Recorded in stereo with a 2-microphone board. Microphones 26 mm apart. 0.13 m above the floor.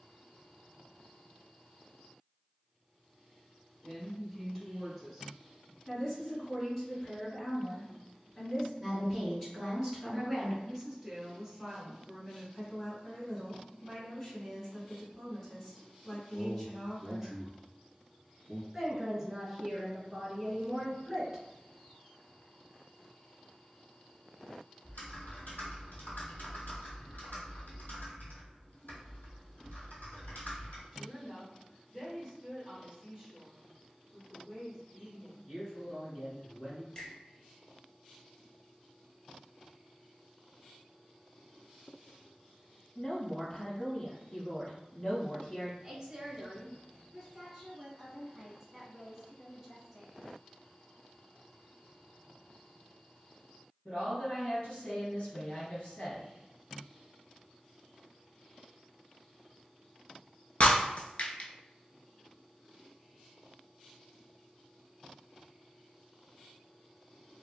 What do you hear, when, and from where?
3.8 s a woman speaking: 5° left (ahead or behind), 1.7 m
5.9 s a woman speaking: 20° left (ahead or behind), 2.0 m
8.8 s a woman speaking: 15° left (ahead or behind), 1.4 m
10.6 s a woman speaking: centre (ahead or behind), 1.1 m
12.5 s a woman speaking: 10° left (ahead or behind), 1.3 m
16.3 s a man speaking: 5° left (ahead or behind), 2.0 m
18.7 s a woman speaking: 15° right (ahead or behind), 1.6 m
24.8 s typing on a keyboard: 75° left (ahead or behind), 1.3 m
30.9 s a woman speaking: 15° left (ahead or behind), 2.0 m
35.5 s a man speaking: 20° left (ahead or behind), 1.3 m
37.0 s a finger snap: 30° left (ahead or behind), 1.1 m
43.0 s a woman speaking: 30° left (ahead or behind), 1.3 m
45.8 s a woman speaking: 25° right (ahead or behind), 1.2 m
47.1 s a woman speaking: 5° right (ahead or behind), 1.6 m
53.9 s a woman speaking: 45° left (ahead or behind), 1.6 m
60.6 s breaking glass: 50° left (ahead or behind), 0.5 m